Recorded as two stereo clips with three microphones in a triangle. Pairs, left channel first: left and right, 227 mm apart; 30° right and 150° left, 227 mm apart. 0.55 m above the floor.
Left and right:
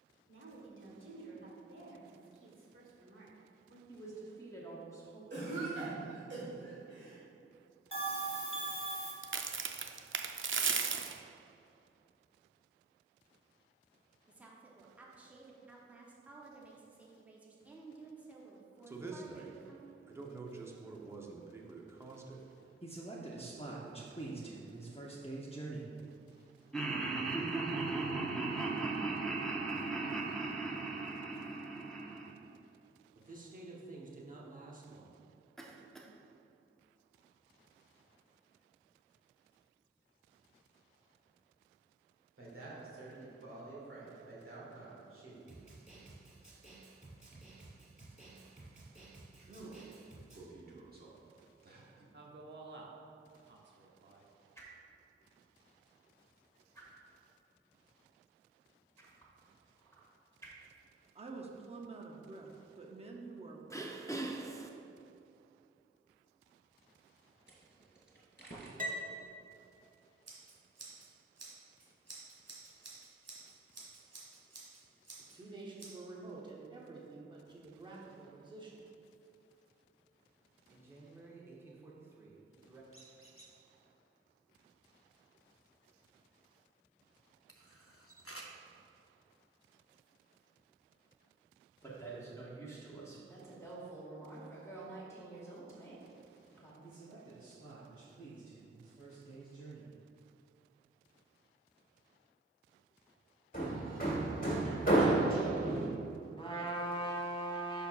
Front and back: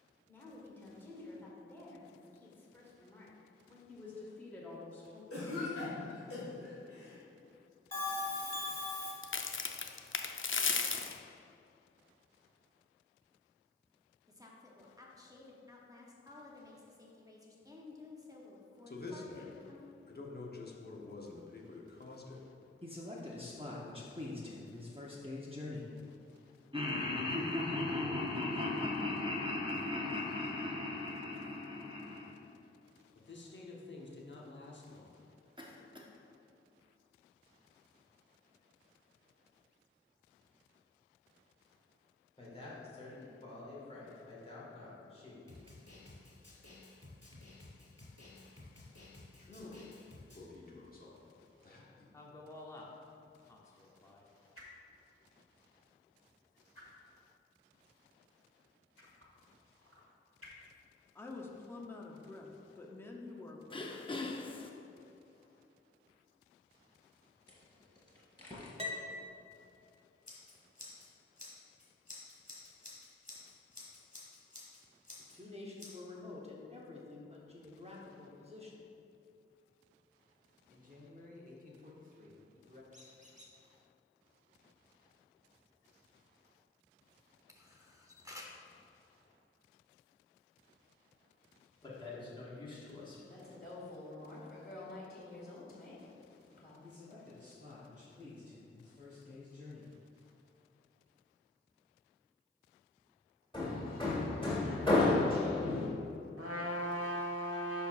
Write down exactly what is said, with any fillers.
Now we can tell Ginger about the bear, as Keith's first remark. When he was defeated almost wholly. So this thing, I don't know just what it was in the paper that caused it. He selected a spot which pleased him in his first day's journey. But this state of things did not last long. Like that, a certain quality of right, like that, God, shoot. I'll go all out, Hans replied. I was plumb out of breath, but men who were two nations were remote in everything but geographical position. January eighteen forty-three, direct. But that is no use to us. That's a doleful remark for a girl nineteen years old to make. He selected a spot which pleased him in his first day's journey.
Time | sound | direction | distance
0.3 | a woman speaking | 110° right | 1.6 m
3.9 | a woman speaking | 40° left | 0.8 m
5.3 | a cough | 50° right | 2 m
7.9 | a bell | 30° left | 2 m
9.2 | a crack | 60° right | 0.5 m
14.3 | a woman speaking | 165° right | 0.9 m
18.9 | a man speaking | 15° right | 0.8 m
22.8 | a man speaking | 115° left | 0.6 m
26.7 | laughter | 175° left | 0.8 m
33.1 | a man speaking | 45° right | 1.0 m
35.6 | a cough | 175° left | 0.7 m
42.4 | a man speaking | 90° right | 2 m
45.5 | a snare drum | 150° left | 2.0 m
49.4 | a man speaking | 65° right | 1.6 m
52.1 | a man speaking | 105° right | 1.0 m
54.6 | a whoosh | 170° left | 1.2 m
61.1 | a woman speaking | 100° right | 0.7 m
63.7 | throat clearing | 20° left | 0.5 m
67.5 | a rattle | 40° left | 2 m
68.8 | a piano | 145° right | 0.9 m
70.3 | scissors | 90° right | 1.5 m
75.2 | a man speaking | 155° right | 0.9 m
80.7 | a man speaking | 165° right | 1.3 m
82.9 | a squeak | 95° left | 0.8 m
87.5 | a camera shutter | 75° left | 0.6 m
91.8 | a man speaking | 20° left | 1.3 m
93.3 | a woman speaking | 10° left | 2.5 m
96.8 | a man speaking | 65° right | 2.5 m
103.5 | hammering | 40° left | 1.9 m
106.4 | a trumpet | 155° left | 0.7 m